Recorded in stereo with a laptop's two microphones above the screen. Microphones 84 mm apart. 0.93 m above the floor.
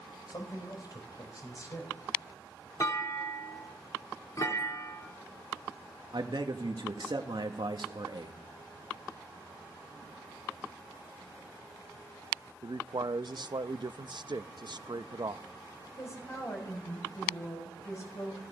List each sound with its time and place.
0.3 s a man speaking: 50° left (ahead or behind), 5 m; by 1.9 s 40° left (ahead or behind), 5.5 m
2.8 s a clunk: 40° left (ahead or behind), 3 m
6.1 s a man speaking: 65° right (ahead or behind), 1.4 m
12.6 s a man speaking: 60° right (ahead or behind), 0.6 m
16.0 s a woman speaking: 35° left (ahead or behind), 6 m